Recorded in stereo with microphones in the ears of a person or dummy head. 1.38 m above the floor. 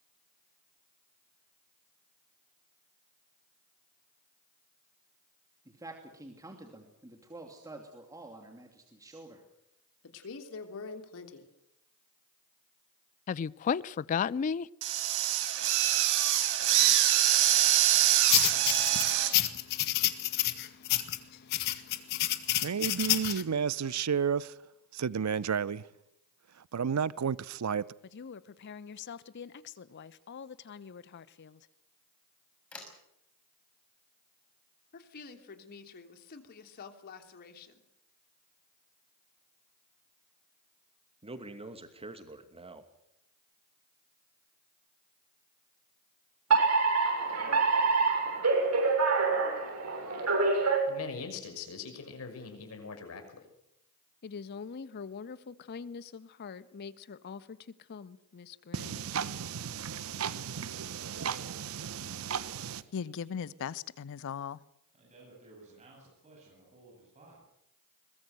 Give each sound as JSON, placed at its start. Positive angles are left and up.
{"t": 5.7, "sound": "a man speaking", "side_deg": -15, "distance_m": 2.5}
{"t": 10.0, "sound": "a woman speaking", "side_deg": 75, "distance_m": 3.0}
{"t": 13.3, "sound": "a woman speaking", "side_deg": 45, "distance_m": 0.6}
{"t": 14.8, "sound": "a drill", "side_deg": -70, "distance_m": 3.5}
{"t": 18.3, "sound": "writing", "side_deg": 60, "distance_m": 2.0}
{"t": 22.6, "sound": "a man speaking", "side_deg": -80, "distance_m": 0.6}
{"t": 28.0, "sound": "a woman speaking", "side_deg": 60, "distance_m": 1.1}
{"t": 32.7, "sound": "a sliding door", "side_deg": 10, "distance_m": 6.5}
{"t": 34.9, "sound": "a woman speaking", "side_deg": 55, "distance_m": 3.0}
{"t": 41.2, "sound": "a man speaking", "side_deg": -25, "distance_m": 2.5}
{"t": 46.5, "sound": "a fire alarm", "side_deg": -85, "distance_m": 7.0}
{"t": 50.9, "sound": "a man speaking", "side_deg": 80, "distance_m": 6.0}
{"t": 54.2, "sound": "a woman speaking", "side_deg": 55, "distance_m": 1.2}
{"t": 58.7, "sound": "ticking", "side_deg": -75, "distance_m": 1.2}
{"t": 62.9, "sound": "a woman speaking", "side_deg": 70, "distance_m": 0.9}
{"t": 64.9, "sound": "a man speaking", "side_deg": -35, "distance_m": 9.5}